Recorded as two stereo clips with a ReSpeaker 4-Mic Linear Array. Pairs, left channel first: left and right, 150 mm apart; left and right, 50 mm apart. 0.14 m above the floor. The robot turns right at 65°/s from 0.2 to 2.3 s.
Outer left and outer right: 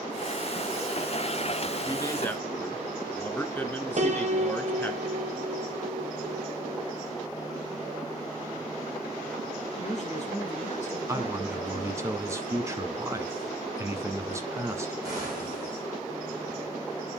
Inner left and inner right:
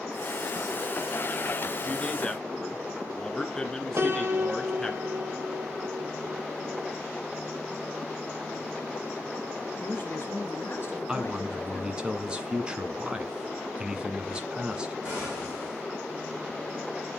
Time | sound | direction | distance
1.9 | a man speaking | 30° left (ahead or behind) | 1.4 m
4.0 | a piano | 50° right (ahead or behind) | 1.0 m
9.7 | a man speaking | 45° left (ahead or behind) | 2 m
11.1 | a man speaking | 20° right (ahead or behind) | 1.2 m
15.0 | an explosion | 25° right (ahead or behind) | 5.5 m